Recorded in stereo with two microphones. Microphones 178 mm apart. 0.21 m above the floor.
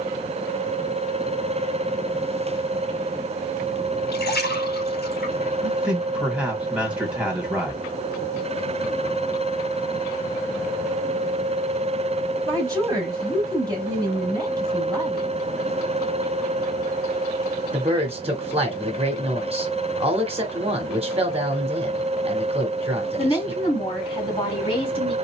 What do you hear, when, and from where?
4.1 s a splash: 65° left (ahead or behind), 2 m
5.6 s a man speaking: 5° right (ahead or behind), 1.7 m
12.5 s a woman speaking: 20° right (ahead or behind), 1.1 m
17.7 s a man speaking: 35° right (ahead or behind), 1.5 m
23.2 s a woman speaking: 30° left (ahead or behind), 2 m